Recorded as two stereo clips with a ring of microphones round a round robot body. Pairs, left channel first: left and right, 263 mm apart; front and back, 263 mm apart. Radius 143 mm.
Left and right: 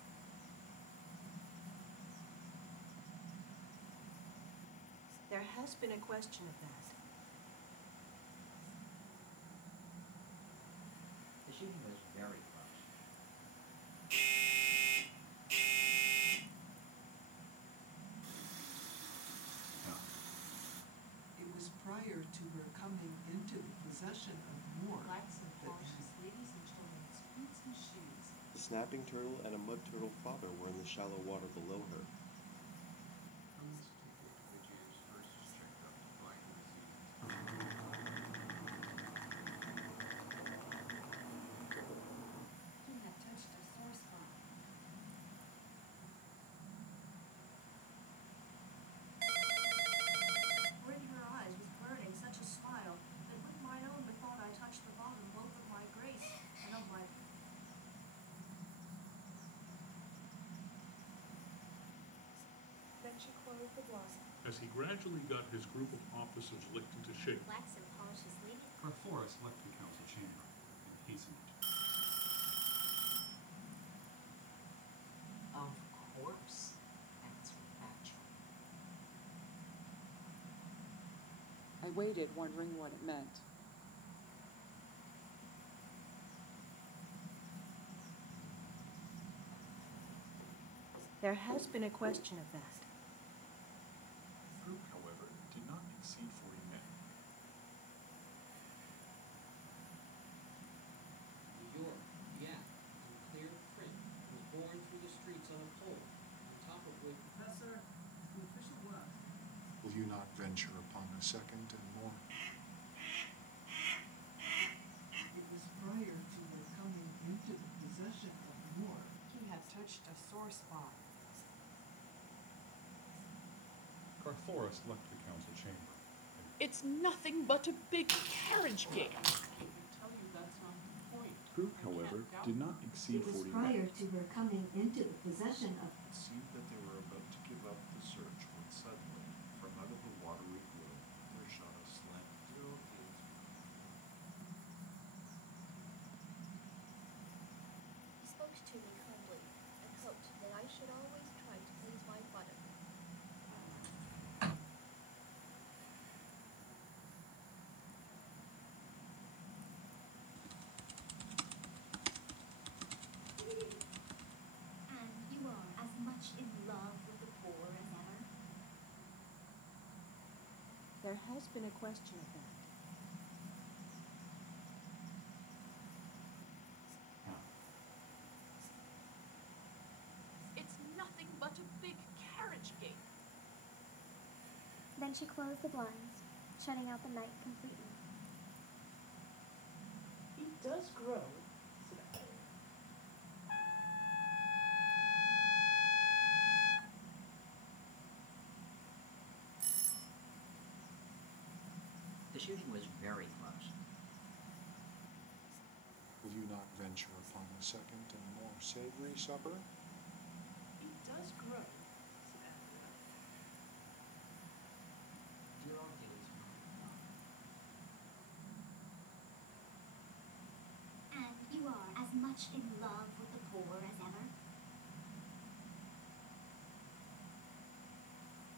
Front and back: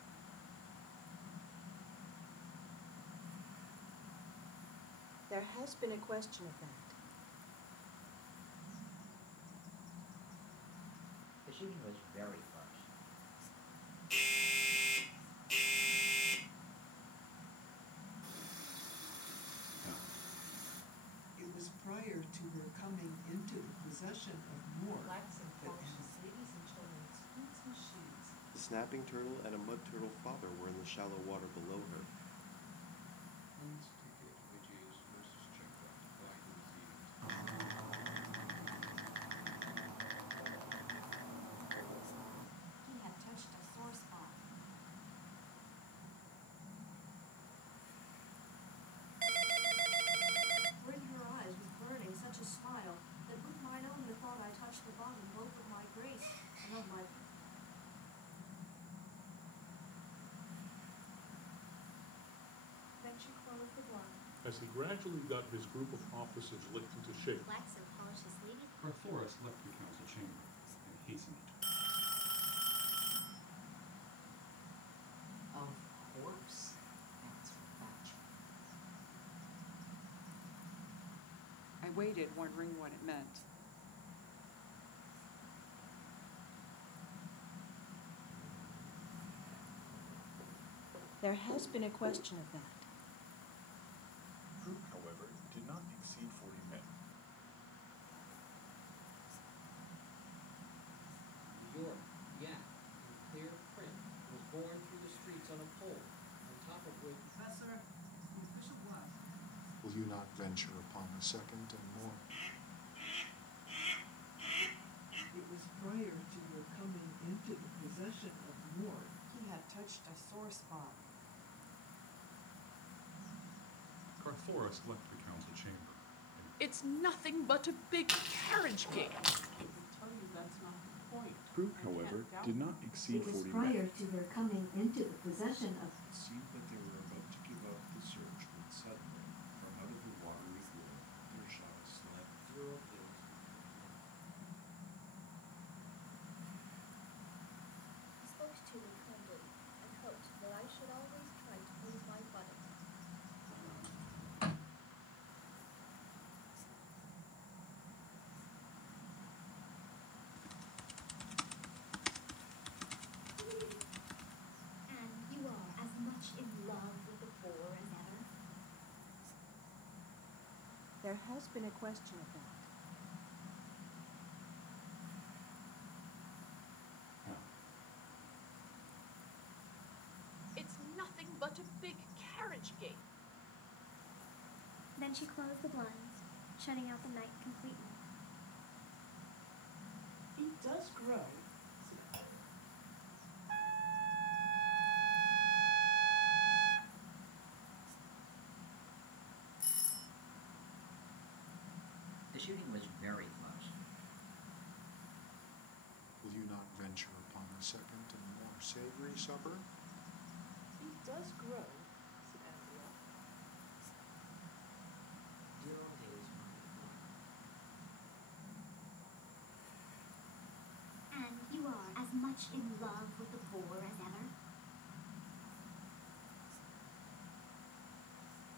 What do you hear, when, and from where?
5.3 s a woman speaking: 105° right, 2 m
11.5 s a man speaking: 95° right, 3 m
14.1 s an alarm: 90° right, 3.5 m
18.2 s a running tap: 105° right, 4.5 m
19.8 s a man speaking: 70° right, 6.5 m
21.4 s a woman speaking: 60° right, 4.5 m
25.1 s a woman speaking: 95° left, 3.5 m
28.5 s a man speaking: 45° left, 1.1 m
33.6 s a man speaking: 65° right, 6 m
37.2 s typing on a keyboard: 170° left, 2.5 m
42.8 s a woman speaking: 150° left, 3.5 m
49.2 s a ringtone: 130° right, 0.8 m
50.8 s a woman speaking: 70° right, 6.5 m
56.2 s a gasp: 120° left, 2.5 m
63.0 s a woman speaking: 35° right, 2 m
64.4 s a man speaking: 105° left, 1.8 m
67.5 s a woman speaking: 140° right, 2.5 m
68.8 s a man speaking: 115° right, 5.5 m
71.6 s a phone ringing: 90° right, 6.5 m
75.5 s a woman speaking: 105° left, 3.5 m
81.8 s a woman speaking: 20° left, 1.1 m
88.3 s footsteps: 100° left, 0.8 m
91.2 s a woman speaking: 15° right, 1.2 m
94.6 s a man speaking: 100° right, 2.5 m
101.4 s a man speaking: 95° right, 9 m
107.2 s a man speaking: 135° left, 5 m
109.8 s a man speaking: 70° right, 1.7 m
112.3 s a scream: 70° right, 10 m
115.3 s a woman speaking: 95° right, 7.5 m
119.3 s a woman speaking: 105° right, 5 m
124.2 s a man speaking: 160° right, 2 m
126.6 s a woman speaking: 35° left, 0.8 m
128.1 s chewing: 95° right, 3.5 m
129.7 s a woman speaking: 80° right, 6 m
131.5 s a man speaking: 145° right, 0.9 m
133.1 s a woman speaking: 85° right, 5.5 m
136.0 s a man speaking: 125° right, 4 m
142.4 s a man speaking: 95° right, 5.5 m
148.2 s a woman speaking: 55° right, 3 m
153.5 s a sliding door: 70° right, 8 m
160.4 s typing on a keyboard: 85° right, 0.7 m
163.4 s laughter: 145° right, 3 m
164.9 s a woman speaking: 60° right, 2.5 m
171.0 s a woman speaking: 130° left, 0.7 m
177.2 s a man speaking: 60° right, 4.5 m
180.6 s a woman speaking: 95° right, 1.7 m
185.0 s a woman speaking: 20° left, 1.5 m
190.4 s a woman speaking: straight behind, 2 m
192.1 s a clunk: 165° right, 1.9 m
193.5 s a trumpet: 130° left, 0.9 m
199.6 s a doorbell: 60° right, 4.5 m
202.3 s a man speaking: 135° right, 3.5 m
206.2 s a man speaking: 25° right, 1.2 m
210.8 s a woman speaking: 100° left, 1.8 m
215.5 s a man speaking: 125° left, 4.5 m
221.1 s a woman speaking: 85° right, 6 m